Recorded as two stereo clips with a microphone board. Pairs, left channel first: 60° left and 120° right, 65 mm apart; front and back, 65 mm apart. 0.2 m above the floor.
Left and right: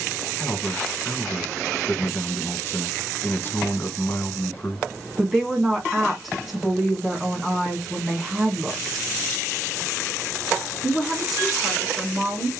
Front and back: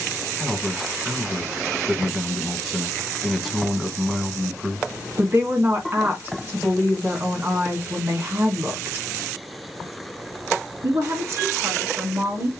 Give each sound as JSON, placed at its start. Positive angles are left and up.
{"t": 0.4, "sound": "a man speaking", "azimuth_deg": 90, "distance_m": 1.2}
{"t": 5.2, "sound": "a woman speaking", "azimuth_deg": 150, "distance_m": 1.7}
{"t": 10.8, "sound": "a woman speaking", "azimuth_deg": 150, "distance_m": 2.5}